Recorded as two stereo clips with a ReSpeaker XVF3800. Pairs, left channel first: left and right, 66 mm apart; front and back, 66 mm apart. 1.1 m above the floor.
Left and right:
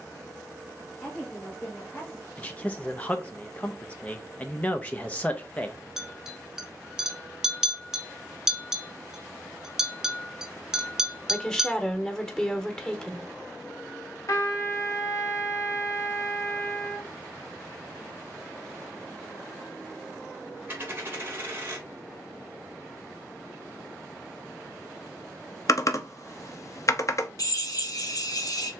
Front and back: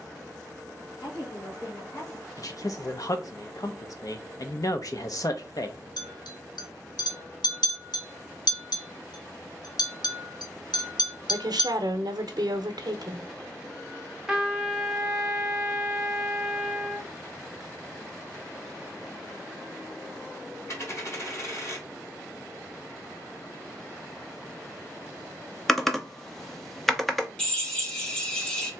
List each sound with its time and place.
1.0 s a woman speaking: 10° left, 1.4 m; by 2.3 s 40° left, 1.5 m
2.4 s a man speaking: 25° left, 0.7 m
6.0 s a clink: 5° right, 0.7 m
11.3 s a woman speaking: 175° left, 0.6 m
14.3 s a trumpet: 100° left, 0.9 m
20.7 s a dropped coin: 35° right, 1.3 m
25.7 s typing on a keyboard: 85° left, 0.5 m
27.4 s a drill: 80° left, 0.9 m